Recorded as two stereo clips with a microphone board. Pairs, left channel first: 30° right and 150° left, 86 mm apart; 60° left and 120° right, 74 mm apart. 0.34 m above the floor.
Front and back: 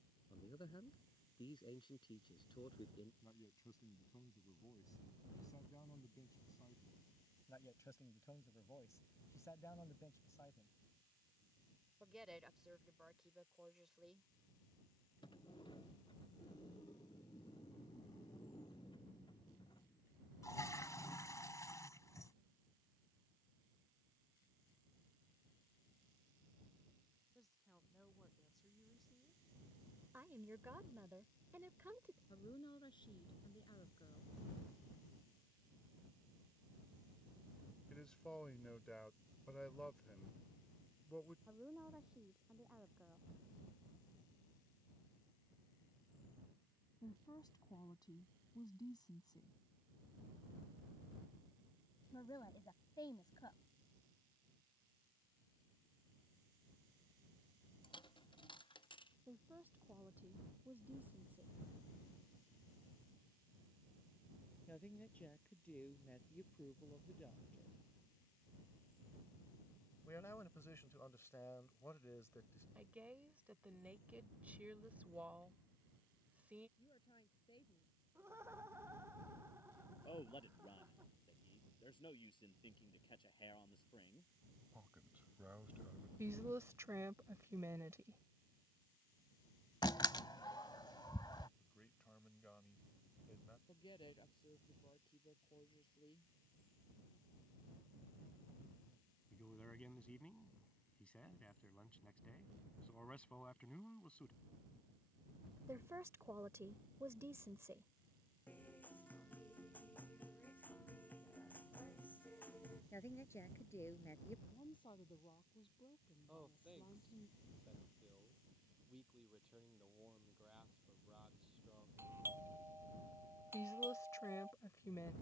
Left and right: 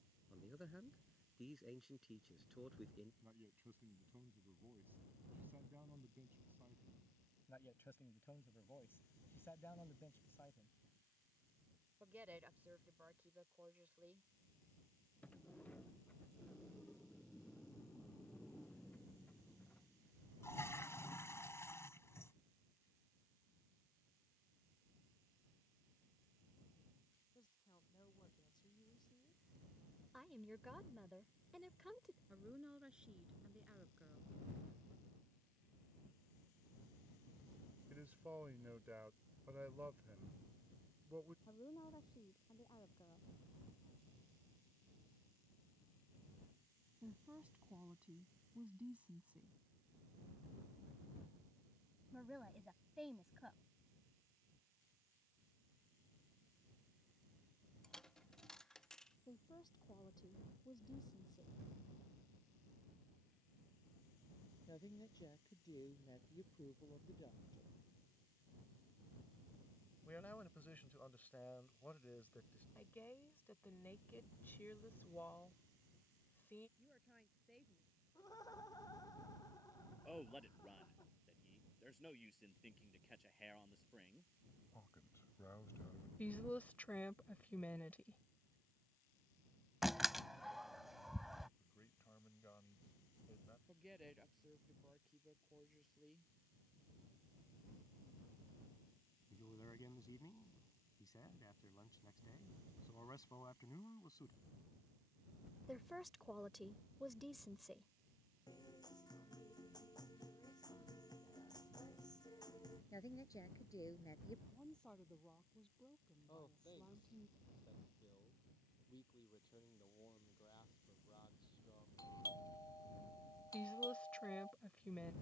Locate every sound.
0.3 s a man speaking: 35° right
3.2 s a man speaking: 65° right
7.5 s a man speaking: 10° left
12.0 s a woman speaking: 135° right
15.2 s a sliding door: 10° right
20.4 s a toilet flushing: 15° left
27.4 s a woman speaking: 60° left
30.1 s a woman speaking: 155° left
32.3 s a woman speaking: 45° right
37.9 s a man speaking: 100° right
41.5 s a woman speaking: 70° left
47.0 s a woman speaking: 55° right
52.1 s a woman speaking: 35° right
57.8 s a dropped coin: 25° right
59.3 s a woman speaking: 80° left
64.7 s a woman speaking: 45° left
70.0 s a man speaking: 5° left
72.8 s a woman speaking: 95° left
76.8 s a woman speaking: 30° right
78.2 s laughter: 90° left
80.0 s a man speaking: 30° right
84.7 s a man speaking: 90° left
86.2 s a woman speaking: 115° left
89.8 s a door slam: 35° right
91.6 s a man speaking: 40° left
93.7 s a woman speaking: 30° right
99.3 s a man speaking: 45° left
105.7 s a woman speaking: 150° left
108.5 s a guitar: 40° left
112.9 s a woman speaking: 25° left
114.5 s a woman speaking: 20° right
116.3 s a man speaking: 70° left
122.0 s a doorbell: 90° left
123.5 s a woman speaking: 5° right